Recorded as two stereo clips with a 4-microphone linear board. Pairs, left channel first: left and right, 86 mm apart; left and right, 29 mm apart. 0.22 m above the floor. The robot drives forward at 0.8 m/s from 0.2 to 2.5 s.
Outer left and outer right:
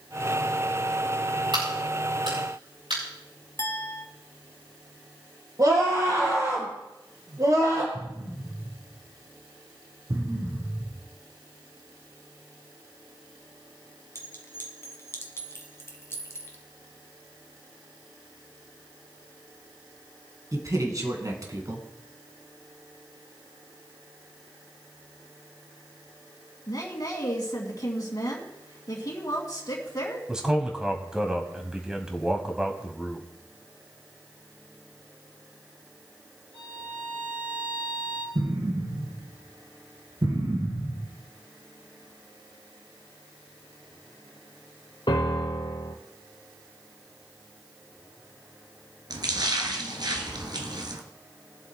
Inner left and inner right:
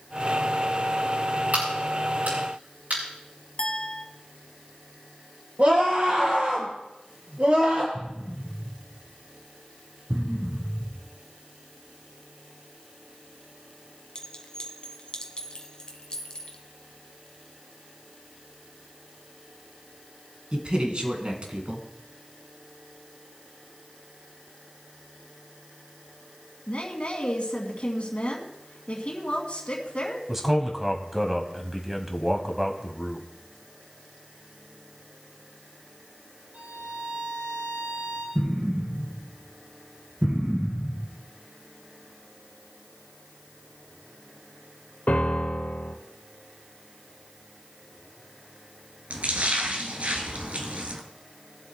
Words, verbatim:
He pitied short-necked people. Nay, nay, said the king's men. If he won't stick there... Raskolnikov got up and began to walk about the room.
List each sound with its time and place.
1.5 s a crack: 65° right (ahead or behind), 6.5 m; by 3.0 s 75° right (ahead or behind), 6.5 m
3.6 s a clink: 35° left (ahead or behind), 1.5 m
5.6 s a scream: 55° right (ahead or behind), 4 m
7.9 s an explosion: 45° right (ahead or behind), 2.5 m
14.2 s a clink: 30° left (ahead or behind), 1.5 m
20.5 s a man speaking: 40° right (ahead or behind), 2.5 m
26.7 s a woman speaking: 45° left (ahead or behind), 2.5 m
30.3 s a man speaking: 10° right (ahead or behind), 1.3 m
36.5 s a violin: 80° right, 4.5 m
38.4 s an explosion: 80° right, 6.5 m
45.1 s a piano: 65° left (ahead or behind), 1.3 m
49.1 s a splash: 50° right (ahead or behind), 1.5 m